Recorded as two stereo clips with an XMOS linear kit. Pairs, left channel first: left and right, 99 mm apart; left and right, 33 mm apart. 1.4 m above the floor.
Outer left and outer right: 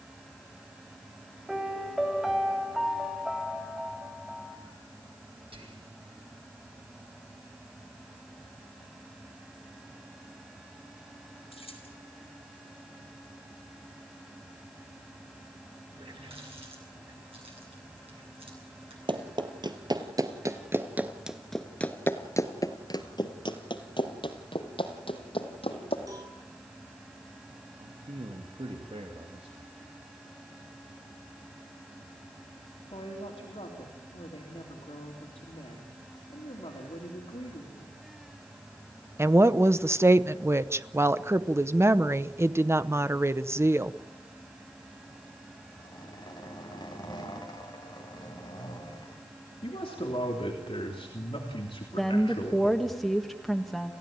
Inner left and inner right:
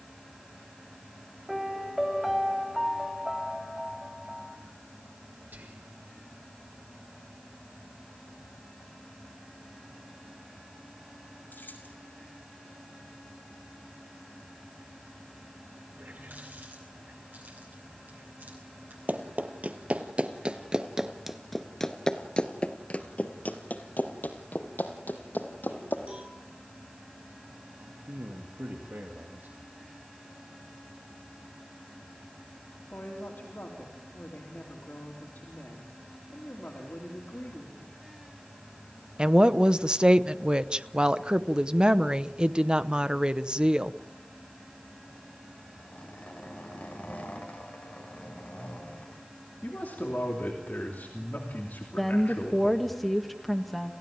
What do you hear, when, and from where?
1.5 s a piano: 5° right (ahead or behind), 1.7 m
5.5 s whispering: 70° right (ahead or behind), 6.5 m
11.5 s keys jangling: 80° left, 4.5 m
15.9 s a running tap: 75° right (ahead or behind), 9 m
19.1 s running footsteps: 55° right (ahead or behind), 2.5 m; by 26.0 s 70° left (ahead or behind), 4 m
26.1 s a cowbell: 35° right (ahead or behind), 7.5 m
27.8 s a man speaking: 80° right, 2.5 m
32.9 s a woman speaking: 85° left, 4 m
39.2 s a woman speaking: 25° right (ahead or behind), 0.8 m
45.8 s a zipper: 45° left (ahead or behind), 5.5 m
49.6 s a man speaking: 65° left (ahead or behind), 3 m
52.0 s a woman speaking: centre (ahead or behind), 1.7 m